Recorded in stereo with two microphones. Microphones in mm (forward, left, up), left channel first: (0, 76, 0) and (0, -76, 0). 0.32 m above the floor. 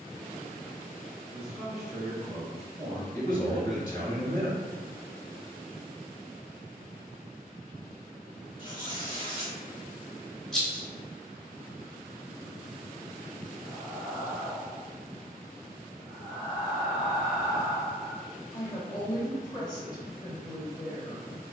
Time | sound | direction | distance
1.3 | a man speaking | centre (ahead or behind) | 1.1 m
3.1 | a man speaking | 25° left (ahead or behind) | 1.3 m
8.6 | tearing paper | 25° left (ahead or behind) | 1.8 m
10.5 | a rattle | 5° left (ahead or behind) | 0.6 m
13.7 | breathing | 25° left (ahead or behind) | 1.5 m
18.5 | a woman speaking | 25° left (ahead or behind) | 1.0 m